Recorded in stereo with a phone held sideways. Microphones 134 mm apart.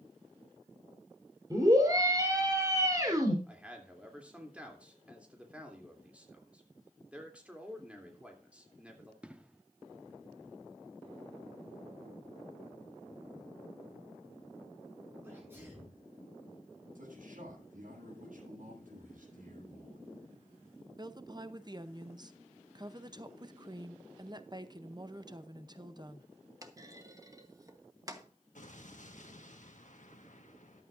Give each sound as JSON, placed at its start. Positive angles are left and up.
{"t": 1.5, "sound": "a scream", "side_deg": -30, "distance_m": 3.5}
{"t": 3.5, "sound": "a man speaking", "side_deg": -10, "distance_m": 3.0}
{"t": 9.2, "sound": "an explosion", "side_deg": -10, "distance_m": 0.7}
{"t": 15.2, "sound": "a sneeze", "side_deg": -15, "distance_m": 9.0}
{"t": 16.9, "sound": "a man speaking", "side_deg": -85, "distance_m": 9.5}
{"t": 21.0, "sound": "a woman speaking", "side_deg": -30, "distance_m": 0.7}
{"t": 26.6, "sound": "a clunk", "side_deg": -25, "distance_m": 1.1}
{"t": 28.6, "sound": "an explosion", "side_deg": 65, "distance_m": 1.4}